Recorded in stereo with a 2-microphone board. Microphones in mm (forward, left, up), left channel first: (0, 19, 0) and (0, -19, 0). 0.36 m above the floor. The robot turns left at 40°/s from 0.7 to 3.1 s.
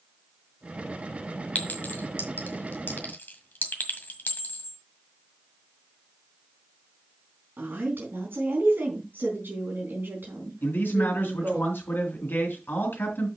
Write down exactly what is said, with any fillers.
"I did not say anything," said the Jew in an injured tone. "In these matters which once would have engaged all Captain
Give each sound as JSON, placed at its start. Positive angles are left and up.
{"t": 1.6, "sound": "a clink", "side_deg": 45, "distance_m": 1.8}
{"t": 7.6, "sound": "a woman speaking", "side_deg": -65, "distance_m": 4.0}
{"t": 10.6, "sound": "a man speaking", "side_deg": 65, "distance_m": 3.5}